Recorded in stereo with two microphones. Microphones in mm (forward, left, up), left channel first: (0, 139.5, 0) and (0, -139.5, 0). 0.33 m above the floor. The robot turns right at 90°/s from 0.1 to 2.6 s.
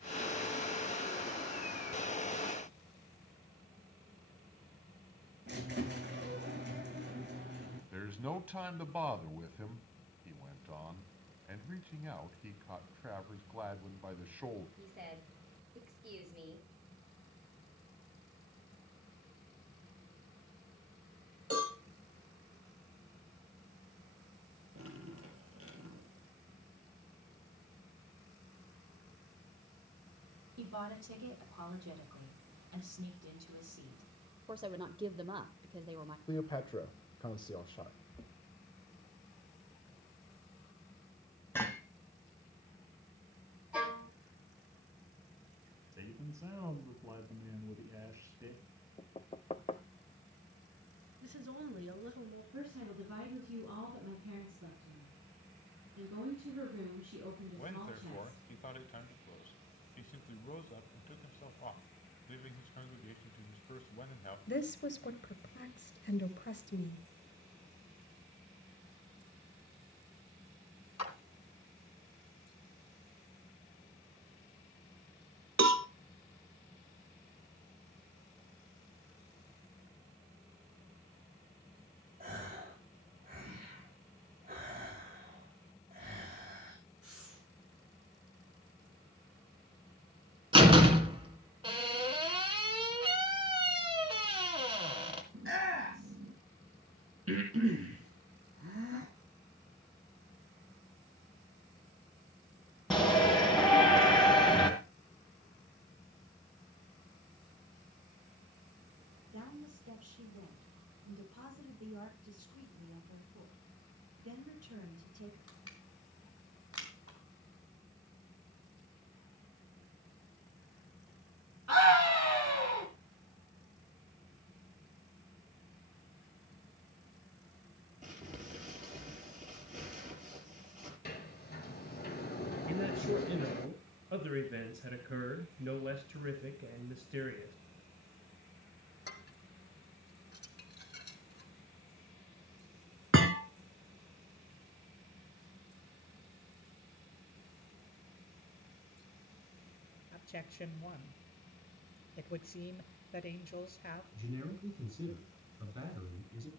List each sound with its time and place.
5.5 s a squeak: 40° right (ahead or behind), 2.5 m
7.9 s a man speaking: 5° right (ahead or behind), 1.6 m
14.8 s a woman speaking: 40° right (ahead or behind), 7 m
21.5 s a cowbell: 60° right (ahead or behind), 9.5 m
24.8 s dripping: 60° right (ahead or behind), 4.5 m
30.6 s a woman speaking: 85° right, 9.5 m
34.5 s a woman speaking: 20° right (ahead or behind), 1.1 m
36.3 s a man speaking: 15° left (ahead or behind), 1.2 m
38.1 s knocking: 10° left (ahead or behind), 2.5 m
43.7 s a violin: 5° right (ahead or behind), 2.5 m
45.9 s a man speaking: 10° right (ahead or behind), 2 m
49.0 s knocking: 25° left (ahead or behind), 0.7 m
51.2 s a woman speaking: 60° right (ahead or behind), 1.7 m
52.5 s a woman speaking: 70° right (ahead or behind), 4.5 m
57.6 s a man speaking: 30° left (ahead or behind), 2 m
64.5 s a woman speaking: 40° left (ahead or behind), 1.6 m
71.0 s a clap: 70° left (ahead or behind), 2.5 m
75.6 s a cowbell: 85° right, 0.8 m
82.2 s a gasp: 35° right (ahead or behind), 8 m
87.0 s breathing: 55° right (ahead or behind), 6 m
90.5 s a door slam: 20° right (ahead or behind), 2.5 m
95.3 s a shout: 50° right (ahead or behind), 3.5 m
97.3 s breathing: 60° right (ahead or behind), 3 m
102.9 s a shout: centre (ahead or behind), 3 m
109.3 s a woman speaking: 65° right (ahead or behind), 8.5 m
115.5 s crushing: 60° right (ahead or behind), 4 m
121.7 s a scream: 80° right, 4 m
128.0 s crumpling: 30° right (ahead or behind), 6 m
131.1 s a sliding door: 35° left (ahead or behind), 1.7 m
132.7 s a man speaking: 50° right (ahead or behind), 1.9 m
139.1 s dishes clattering: 40° left (ahead or behind), 3 m
143.1 s a thud: 50° right (ahead or behind), 1.6 m
150.1 s a man speaking: 35° left (ahead or behind), 1.1 m
154.1 s a man speaking: 20° right (ahead or behind), 6.5 m